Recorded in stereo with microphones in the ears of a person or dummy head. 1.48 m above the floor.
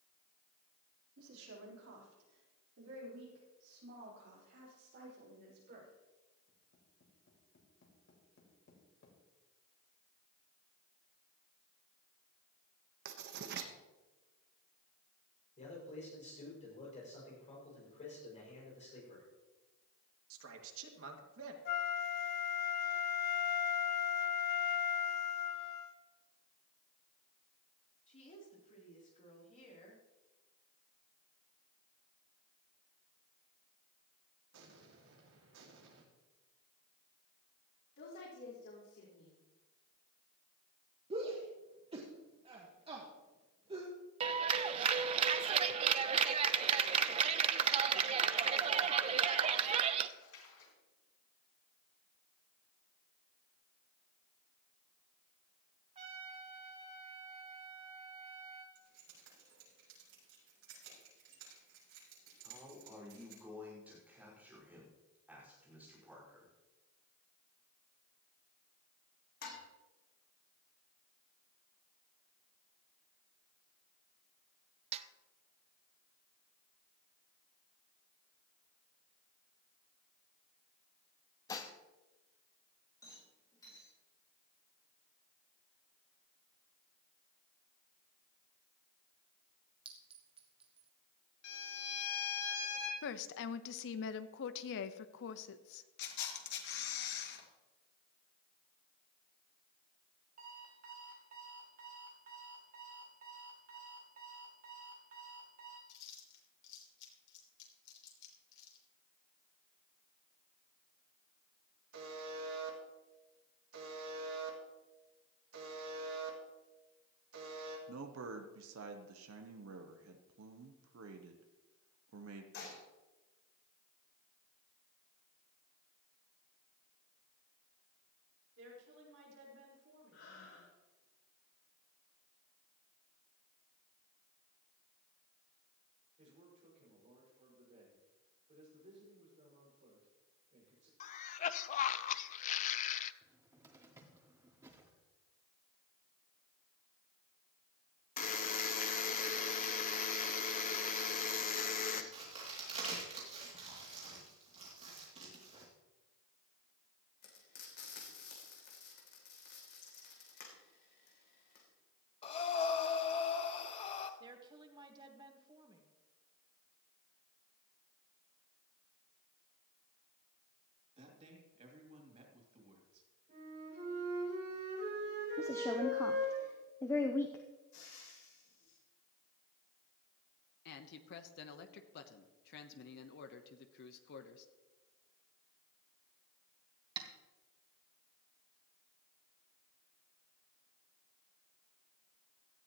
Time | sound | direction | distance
1.2 | a woman speaking | 80° right | 4 m
6.5 | tapping | 65° left (ahead or behind) | 3.5 m
13.1 | writing | 60° right (ahead or behind) | 1.2 m
15.6 | a man speaking | 40° left (ahead or behind) | 6 m
20.3 | a man speaking | 75° right (ahead or behind) | 2 m
21.6 | a flute | 50° left (ahead or behind) | 0.9 m
28.1 | a woman speaking | 40° left (ahead or behind) | 3.5 m
34.5 | an explosion | 70° right (ahead or behind) | 2.5 m
38.0 | a woman speaking | 65° left (ahead or behind) | 4.5 m
41.1 | a shout | 25° right (ahead or behind) | 1.5 m
44.2 | a clap | 35° right (ahead or behind) | 0.7 m
50.2 | a splash | 70° left (ahead or behind) | 4 m
56.0 | a trumpet | 35° right (ahead or behind) | 2 m
58.8 | keys jangling | 75° right (ahead or behind) | 7 m
62.4 | a man speaking | 10° right (ahead or behind) | 5 m
69.4 | dishes clattering | 50° left (ahead or behind) | 2.5 m
74.9 | a snare drum | 35° right (ahead or behind) | 0.7 m
81.5 | dishes clattering | 15° left (ahead or behind) | 1.2 m
83.0 | a rattle | 20° left (ahead or behind) | 4.5 m
89.8 | a clink | 25° right (ahead or behind) | 0.9 m
91.4 | a violin | 85° left | 1.9 m
93.0 | a woman speaking | 60° left (ahead or behind) | 0.9 m
96.0 | a camera shutter | 60° left (ahead or behind) | 2 m
100.4 | an alarm clock | 45° right (ahead or behind) | 2 m
105.9 | chewing | 60° left (ahead or behind) | 3 m
111.9 | a buzzer | 80° right | 3 m
117.9 | a man speaking | 85° right | 1.0 m
122.5 | dishes clattering | 65° left (ahead or behind) | 4 m
128.6 | a woman speaking | 70° right (ahead or behind) | 4.5 m
130.1 | breathing | 75° left (ahead or behind) | 7.5 m
136.2 | a man speaking | 40° right (ahead or behind) | 5.5 m
141.0 | a cough | 40° left (ahead or behind) | 0.7 m
143.2 | a cupboard door | 20° right (ahead or behind) | 1.7 m
148.2 | a buzzer | 45° left (ahead or behind) | 0.9 m
152.1 | a crack | 35° right (ahead or behind) | 3 m
157.2 | frying | 50° left (ahead or behind) | 3 m
162.2 | breathing | 30° left (ahead or behind) | 1.3 m
164.2 | a woman speaking | 25° right (ahead or behind) | 1.7 m
171.0 | a man speaking | 35° right (ahead or behind) | 3 m
173.3 | a flute | 45° right (ahead or behind) | 6.5 m
175.4 | a woman speaking | 15° left (ahead or behind) | 0.7 m
177.7 | frying | 90° left | 7.5 m
180.7 | a man speaking | 55° left (ahead or behind) | 0.9 m
187.0 | tapping | 30° right (ahead or behind) | 1.8 m